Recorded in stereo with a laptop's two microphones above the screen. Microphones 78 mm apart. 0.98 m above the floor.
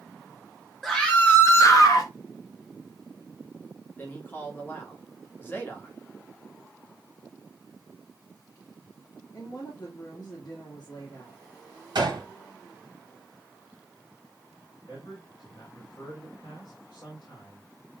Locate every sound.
0.8 s a scream: 10° left (ahead or behind), 1.1 m; by 2.1 s 55° left (ahead or behind), 1.3 m
4.0 s a man speaking: 25° left (ahead or behind), 1.2 m
9.3 s a woman speaking: 75° left (ahead or behind), 1.6 m
11.9 s a gunshot: 70° right (ahead or behind), 1.4 m
14.9 s a man speaking: 60° left (ahead or behind), 1.9 m